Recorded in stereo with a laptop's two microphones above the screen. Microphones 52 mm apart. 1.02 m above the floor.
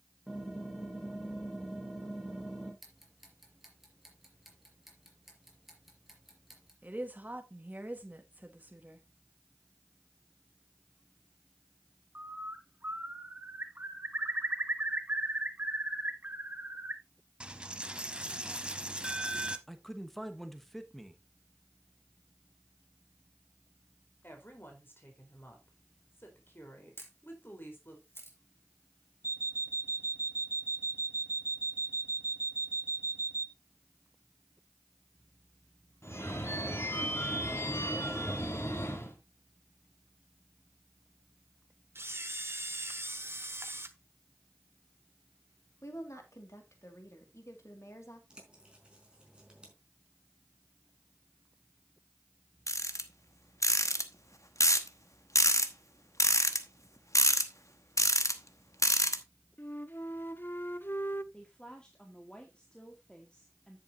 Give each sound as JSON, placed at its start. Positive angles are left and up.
{"t": 0.3, "sound": "typing on a keyboard", "side_deg": 0, "distance_m": 5.0}
{"t": 2.8, "sound": "ticking", "side_deg": -5, "distance_m": 4.0}
{"t": 6.8, "sound": "a woman speaking", "side_deg": -35, "distance_m": 1.1}
{"t": 12.2, "sound": "a bird", "side_deg": -35, "distance_m": 1.5}
{"t": 17.4, "sound": "a dropped coin", "side_deg": -20, "distance_m": 0.9}
{"t": 19.7, "sound": "a man speaking", "side_deg": 0, "distance_m": 1.1}
{"t": 24.2, "sound": "a woman speaking", "side_deg": 45, "distance_m": 4.5}
{"t": 27.0, "sound": "a camera shutter", "side_deg": 50, "distance_m": 2.0}
{"t": 29.2, "sound": "an alarm clock", "side_deg": -50, "distance_m": 0.8}
{"t": 36.0, "sound": "a phone ringing", "side_deg": 55, "distance_m": 1.6}
{"t": 42.0, "sound": "a camera shutter", "side_deg": -55, "distance_m": 1.0}
{"t": 45.8, "sound": "a woman speaking", "side_deg": 70, "distance_m": 2.5}
{"t": 48.3, "sound": "a bird", "side_deg": -15, "distance_m": 4.5}
{"t": 52.7, "sound": "a rattle", "side_deg": 80, "distance_m": 1.0}
{"t": 59.6, "sound": "a flute", "side_deg": 40, "distance_m": 0.6}
{"t": 61.3, "sound": "a woman speaking", "side_deg": 20, "distance_m": 2.0}